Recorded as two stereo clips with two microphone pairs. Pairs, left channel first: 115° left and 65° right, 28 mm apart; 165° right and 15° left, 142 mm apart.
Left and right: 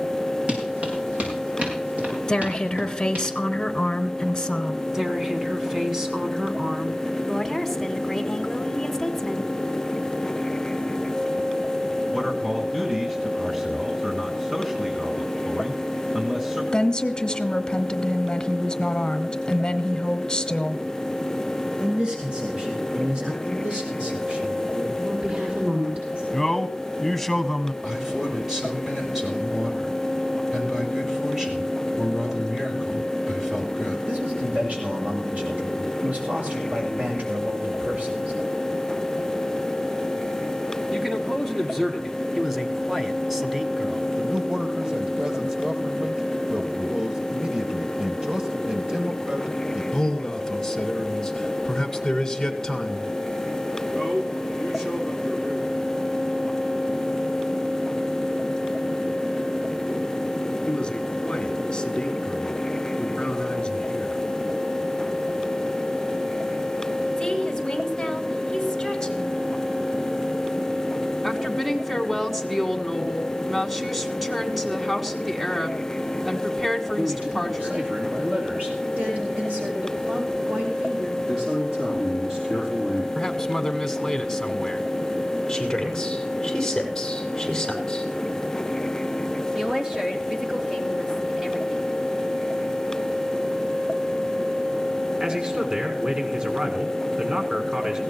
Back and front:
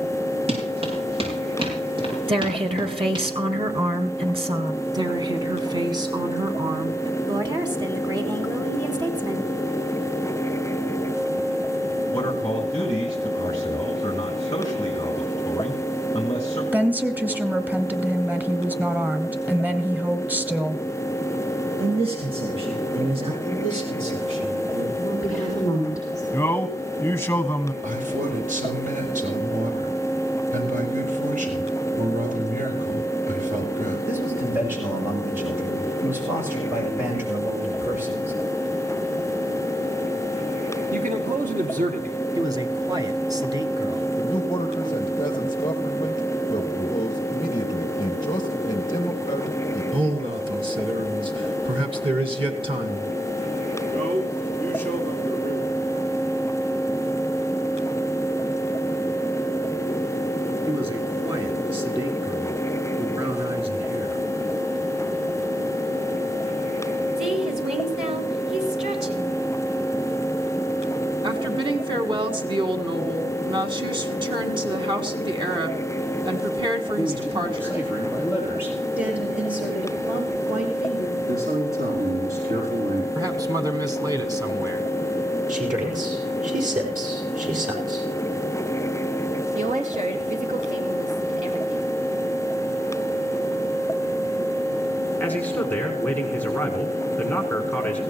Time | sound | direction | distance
0.5 | running footsteps | 30° right | 6.5 m
2.3 | a woman speaking | 55° left | 1.8 m
4.9 | a woman speaking | 20° right | 1.5 m
7.2 | a woman speaking | 25° left | 1.7 m
12.1 | a man speaking | 115° right | 2.5 m
16.7 | a woman speaking | 80° left | 1.2 m
21.8 | a man speaking | 25° right | 2.5 m
23.4 | a man speaking | 15° right | 5.5 m
25.0 | a woman speaking | 100° right | 7 m
26.3 | a man speaking | straight behind | 1.3 m
27.8 | a man speaking | 5° left | 5.5 m
34.1 | a man speaking | 60° right | 7 m
40.9 | a man speaking | 15° left | 2.5 m
42.4 | a man speaking | 5° right | 1.1 m
44.2 | a man speaking | 110° right | 3.5 m
49.9 | a man speaking | 40° left | 1.9 m
53.9 | a man speaking | 10° left | 4 m
60.7 | a man speaking | 60° left | 3 m
67.2 | a woman speaking | 40° left | 3 m
71.2 | a woman speaking | 20° left | 1.7 m
77.0 | a man speaking | 60° right | 4 m
79.0 | a woman speaking | 65° right | 8.5 m
81.3 | a man speaking | 5° left | 5 m
83.2 | a man speaking | 35° left | 1.4 m
85.5 | a man speaking | 30° left | 6 m
89.5 | a woman speaking | 10° right | 3 m
95.2 | a man speaking | 95° right | 1.9 m